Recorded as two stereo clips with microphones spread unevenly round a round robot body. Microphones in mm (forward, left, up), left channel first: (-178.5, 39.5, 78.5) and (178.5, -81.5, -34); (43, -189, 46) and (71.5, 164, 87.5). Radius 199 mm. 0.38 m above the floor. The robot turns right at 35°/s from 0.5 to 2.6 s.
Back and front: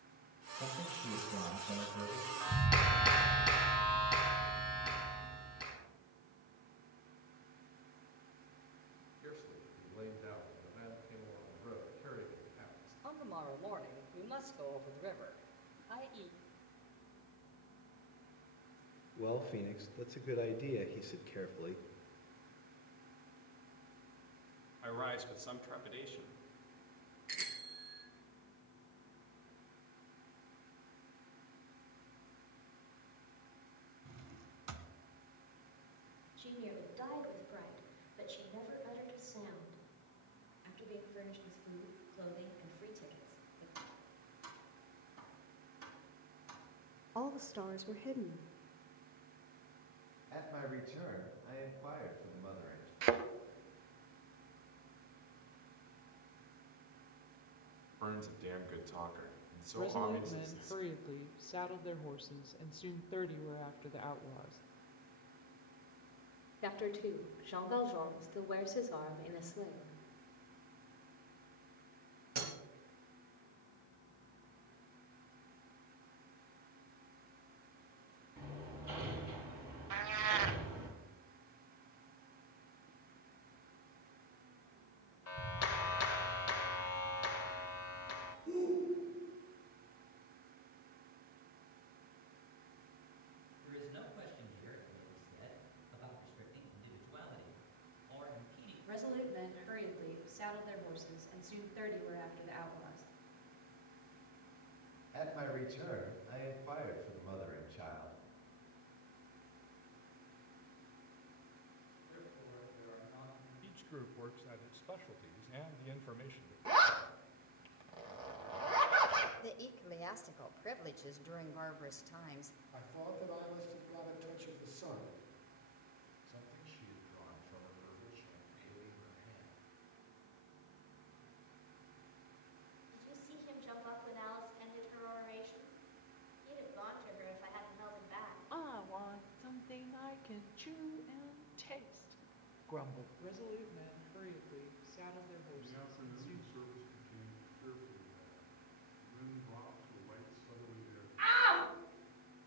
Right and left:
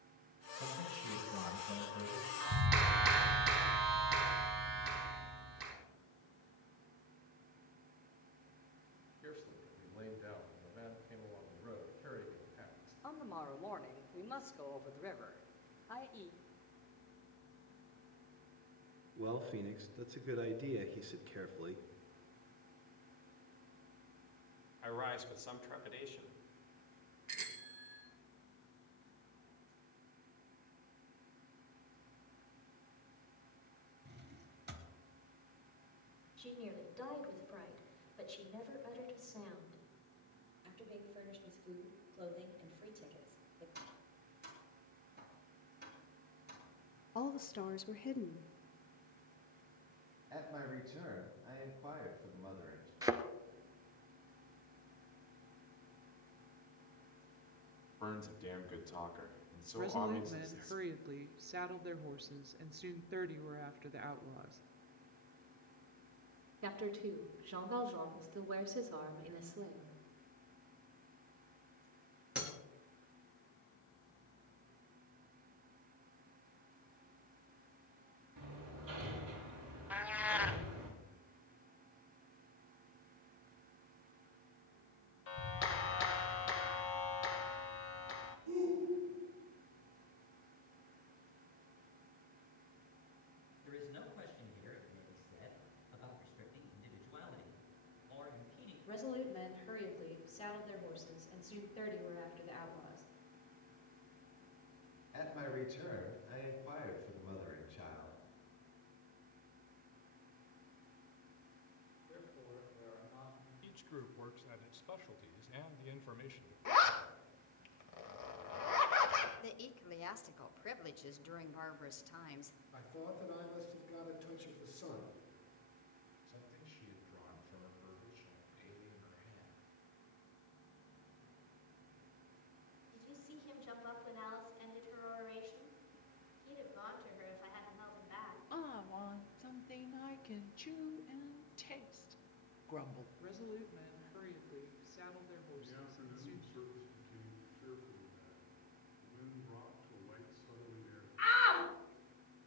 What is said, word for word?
Kaç bin kişi geçti yani inşallah gördük. On the morrow morning, we must go over the river, that is. Well, Phoenix, that's a good idea, he said carefully. I rise with some trepidation. She nearly died with fright, but she never uttered a sound. After being furnished with food, clothing, and free tickets, the... all the stars were hidden. At my return, I inquired for the mother angel. Vern's a damn good talker, and so resolute men hurriedly saddled their horses, and soon thirty were after the outlaws. Chapter two. Jean Valjean still wears his arm in a sling. There is no question here, it may be said, about restricting individuality, or impeding... Resolute men hurriedly saddled their horses, and soon thirty were after the outlaws. At my return, I inquired for the mother and child. Therefore, there are none. Each group works at its specialties and the information. The ecclesiastical privileges during barbarous times. I thought that I must have got a touch of the sun. Something she had drawn from her herbal chant daily in her hand. Did you see him jump up when Alice ended her oration? He'd have gone to her if I hadn't held him back. I want something I can chew and taste, grumbled. Resolute men hurriedly saddled their horses. The afternoon service became fearfully bad. The wind dropped to a light southerly air. Ow!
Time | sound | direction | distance
0.5 | a man speaking | 110° right | 8 m
2.4 | a clap | 55° left | 4.5 m
9.2 | a man speaking | 10° right | 8 m
13.0 | a man speaking | 30° right | 1.5 m
19.2 | a man speaking | 85° left | 1.3 m
24.8 | a man speaking | 90° right | 2.5 m
27.3 | a bicycle bell | 45° left | 2 m
34.0 | a drawer | 20° left | 1.5 m
36.4 | a woman speaking | 10° right | 6 m
40.6 | a woman speaking | 10° left | 7 m
43.8 | tapping | 20° left | 4.5 m
47.1 | a woman speaking | 70° right | 1.0 m
50.3 | a man speaking | 5° left | 3 m
53.0 | a thud | 5° left | 1.1 m
58.0 | a man speaking | 20° right | 3 m
59.8 | a woman speaking | 60° left | 0.8 m
66.6 | a woman speaking | 120° left | 1.7 m
72.3 | breaking glass | 5° right | 4.5 m
78.4 | hammering | 45° left | 4.5 m
79.9 | a cat meowing | 5° right | 0.8 m
85.3 | a clap | 140° right | 1.9 m
88.5 | a shout | 65° left | 4 m
93.6 | a man speaking | 70° right | 8 m
98.9 | a woman speaking | 25° right | 5.5 m
105.1 | a man speaking | 60° right | 7.5 m
112.1 | a man speaking | 145° right | 4 m
113.6 | a man speaking | 105° right | 1.4 m
116.7 | a zipper | 85° right | 2 m
119.4 | a woman speaking | 105° right | 1.2 m
122.7 | a man speaking | 45° right | 6.5 m
126.3 | a man speaking | 65° right | 6.5 m
132.9 | a woman speaking | 60° right | 7 m
138.5 | a woman speaking | 85° right | 1.2 m
143.2 | a woman speaking | 120° right | 1.6 m
145.5 | a man speaking | 55° right | 3 m
151.2 | a shout | 40° right | 5.5 m